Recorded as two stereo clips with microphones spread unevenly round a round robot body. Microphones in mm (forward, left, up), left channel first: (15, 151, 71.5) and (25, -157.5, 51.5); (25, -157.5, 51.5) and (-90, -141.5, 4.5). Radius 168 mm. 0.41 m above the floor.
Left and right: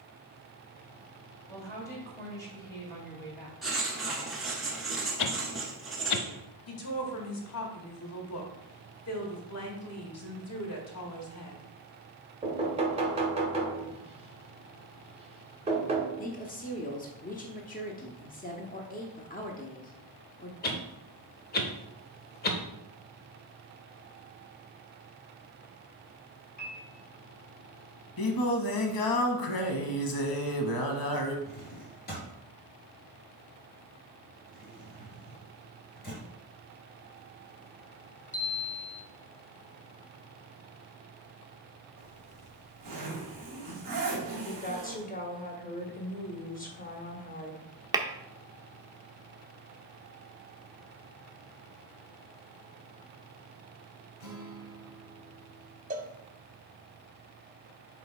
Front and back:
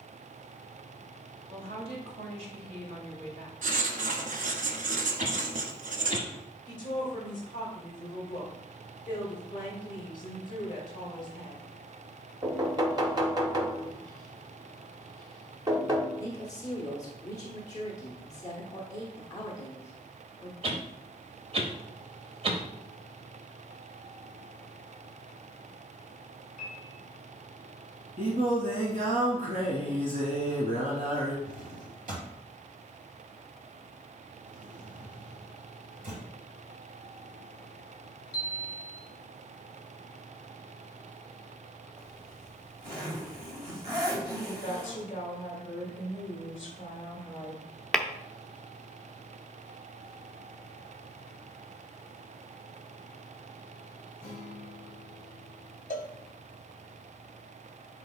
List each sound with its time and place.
1.5 s a woman speaking: 175° left, 2.5 m
3.6 s writing: straight behind, 1.0 m
5.2 s a whoosh: 130° left, 0.6 m
6.7 s a woman speaking: 60° left, 1.7 m
12.4 s knocking: 155° right, 1.4 m
16.2 s a woman speaking: 65° left, 0.9 m
20.6 s a whoosh: 155° left, 0.8 m
26.6 s a piano: 100° left, 2.5 m
28.2 s singing: 120° left, 0.8 m
31.4 s a drawer: 155° left, 2 m
38.3 s a chime: 40° left, 1.1 m
42.0 s a zipper: 150° right, 2.5 m
44.5 s a woman speaking: 40° left, 1.4 m
47.9 s tapping: 140° right, 0.7 m
54.2 s a guitar: 60° left, 1.7 m
55.9 s a cowbell: 25° right, 0.6 m